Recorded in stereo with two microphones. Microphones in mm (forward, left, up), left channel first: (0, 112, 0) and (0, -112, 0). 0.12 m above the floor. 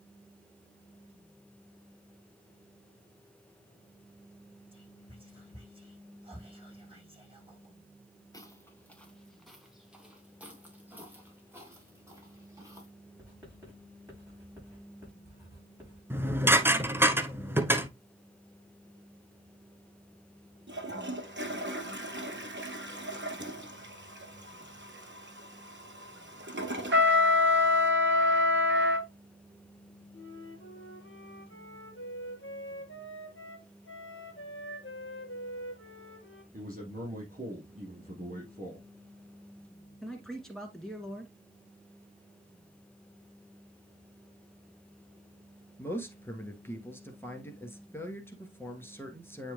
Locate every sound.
4.7 s whispering: 25° right (ahead or behind), 5 m
8.3 s footsteps: 15° left (ahead or behind), 1.1 m; by 12.9 s 15° right (ahead or behind), 4 m
13.2 s writing: 15° right (ahead or behind), 7 m
16.1 s dishes clattering: 10° right (ahead or behind), 0.8 m
20.7 s a toilet flushing: 55° right (ahead or behind), 1.1 m
26.9 s a trumpet: 60° right (ahead or behind), 0.8 m
30.1 s a flute: 65° left (ahead or behind), 1.6 m
36.5 s a man speaking: 40° right (ahead or behind), 5 m
40.0 s a man speaking: centre (ahead or behind), 1.8 m
45.8 s a man speaking: 10° left (ahead or behind), 1.5 m